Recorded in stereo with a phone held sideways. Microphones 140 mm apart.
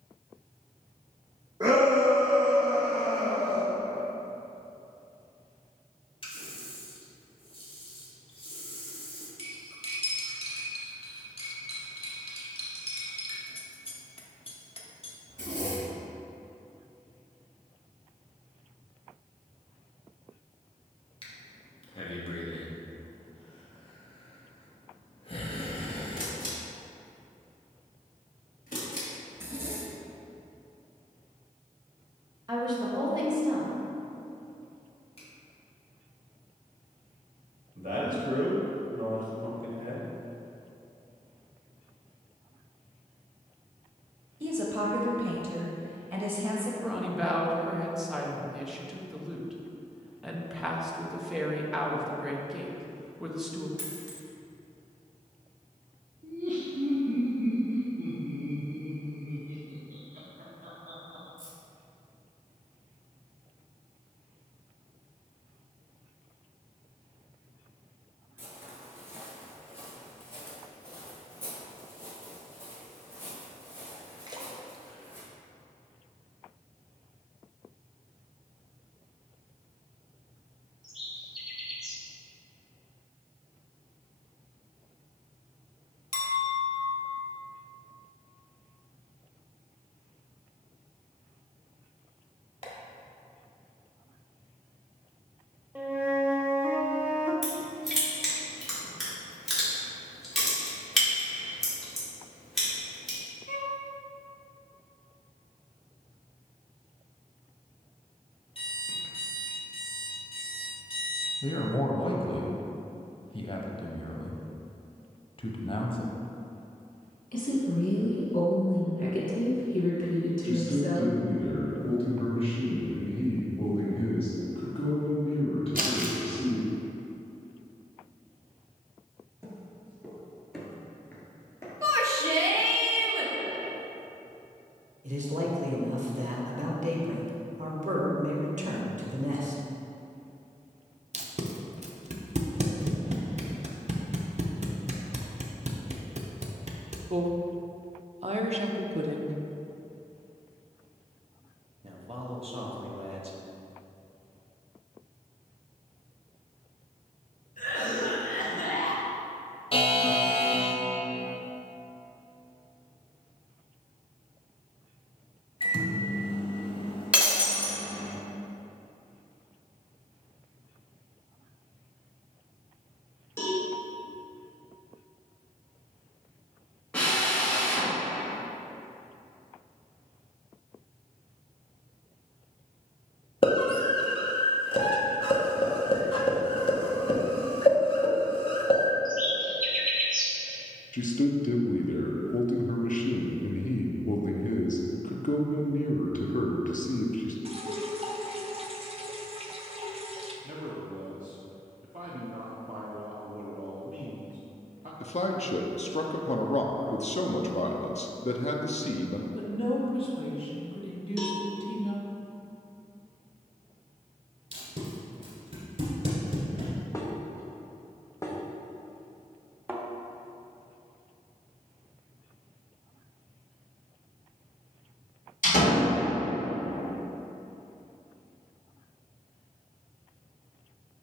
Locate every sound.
1.6 s a shout: 30° right (ahead or behind), 1.1 m; by 3.6 s 5° left (ahead or behind), 3.5 m
6.2 s a running tap: 40° left (ahead or behind), 1.0 m
9.4 s cutlery clinking: 50° right (ahead or behind), 1.5 m
13.5 s scissors: 40° left (ahead or behind), 0.7 m
15.3 s a zipper: 60° right (ahead or behind), 1.9 m
21.2 s breathing: 40° left (ahead or behind), 0.9 m
26.2 s a camera shutter: 80° left, 1.7 m
29.3 s a zipper: 15° right (ahead or behind), 0.8 m
32.5 s a woman speaking: 30° right (ahead or behind), 1.5 m
35.2 s a finger snap: 45° left (ahead or behind), 1.7 m
37.8 s a man speaking: 80° right, 1.7 m
44.4 s a woman speaking: 40° right (ahead or behind), 0.8 m
46.8 s a woman speaking: centre (ahead or behind), 0.9 m
53.8 s a dropped coin: 30° right (ahead or behind), 1.2 m
56.2 s laughter: 70° right (ahead or behind), 1.0 m
61.4 s keys jangling: 75° right (ahead or behind), 1.8 m
68.4 s footsteps: 15° right (ahead or behind), 1.4 m
74.2 s a splash: 30° right (ahead or behind), 0.7 m
80.8 s a bird: 5° right (ahead or behind), 1.2 m
86.1 s a clink: 70° left (ahead or behind), 1.1 m
92.6 s tapping: 45° left (ahead or behind), 1.2 m
95.8 s a flute: 15° right (ahead or behind), 0.7 m
97.4 s crushing: centre (ahead or behind), 1.8 m
103.5 s a violin: 70° left (ahead or behind), 0.7 m
108.5 s an alarm clock: 40° left (ahead or behind), 1.3 m
111.4 s a man speaking: 40° left (ahead or behind), 0.6 m
117.3 s a woman speaking: 85° left, 1.6 m
120.4 s a man speaking: 45° left (ahead or behind), 1.6 m
125.8 s crumpling: 85° right, 0.8 m
129.4 s footsteps: 20° right (ahead or behind), 1.5 m; by 132.7 s 35° left (ahead or behind), 2.0 m
131.8 s a shout: 20° right (ahead or behind), 1.0 m
135.0 s a man speaking: 65° right (ahead or behind), 1.0 m
141.1 s tape being pulled: 55° right (ahead or behind), 0.6 m
147.1 s a woman speaking: 50° right (ahead or behind), 0.5 m
151.8 s a man speaking: 45° right (ahead or behind), 0.8 m
157.6 s a cough: 70° left (ahead or behind), 0.8 m
159.7 s a buzzer: 40° left (ahead or behind), 0.6 m
165.6 s a microwave: 40° left (ahead or behind), 0.7 m
167.1 s breaking glass: 10° right (ahead or behind), 1.0 m
173.4 s a cowbell: 20° left (ahead or behind), 1.5 m
176.9 s a drill: 10° left (ahead or behind), 1.4 m
183.4 s a scream: 40° left (ahead or behind), 1.1 m
189.1 s a bird: 75° right (ahead or behind), 0.8 m
190.9 s a man speaking: 70° left (ahead or behind), 0.6 m
197.4 s dripping: 45° right (ahead or behind), 0.6 m
200.4 s a man speaking: 65° right (ahead or behind), 0.7 m
205.0 s a man speaking: 55° left (ahead or behind), 0.5 m
209.3 s a woman speaking: 45° left (ahead or behind), 1.0 m
211.2 s a cowbell: 5° left (ahead or behind), 0.8 m
214.5 s tape being pulled: 50° right (ahead or behind), 1.9 m
216.9 s dishes clattering: 20° left (ahead or behind), 0.8 m
219.7 s a thud: 15° right (ahead or behind), 0.8 m
225.4 s a door slam: 65° left (ahead or behind), 1.7 m